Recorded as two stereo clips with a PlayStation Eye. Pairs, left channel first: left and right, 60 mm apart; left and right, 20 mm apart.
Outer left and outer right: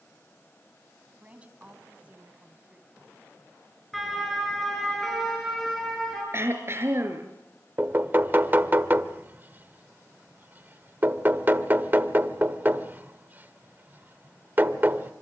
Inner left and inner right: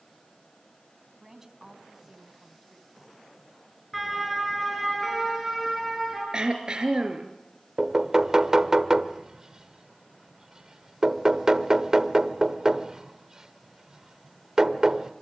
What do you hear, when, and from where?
1.2 s a woman speaking: 20° right (ahead or behind), 4 m
3.9 s a siren: centre (ahead or behind), 6.5 m; by 6.2 s 5° left (ahead or behind), 9 m
6.3 s throat clearing: 45° right (ahead or behind), 3.5 m
7.8 s knocking: 35° right (ahead or behind), 1.2 m